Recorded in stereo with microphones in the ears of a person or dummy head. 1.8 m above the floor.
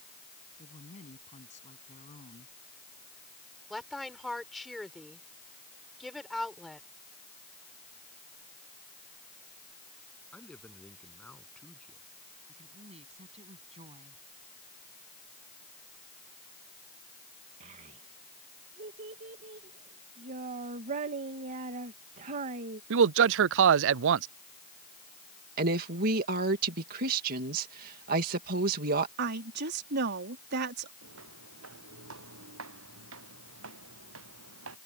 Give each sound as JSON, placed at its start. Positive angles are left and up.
{"t": 0.6, "sound": "a woman speaking", "side_deg": 40}
{"t": 3.7, "sound": "a woman speaking", "side_deg": 0}
{"t": 10.3, "sound": "a man speaking", "side_deg": 5}
{"t": 12.5, "sound": "a woman speaking", "side_deg": -35}
{"t": 17.6, "sound": "a child speaking", "side_deg": -40}
{"t": 22.9, "sound": "a man speaking", "side_deg": -65}
{"t": 25.6, "sound": "a woman speaking", "side_deg": -50}
{"t": 29.2, "sound": "a woman speaking", "side_deg": -55}
{"t": 31.0, "sound": "footsteps", "side_deg": -75}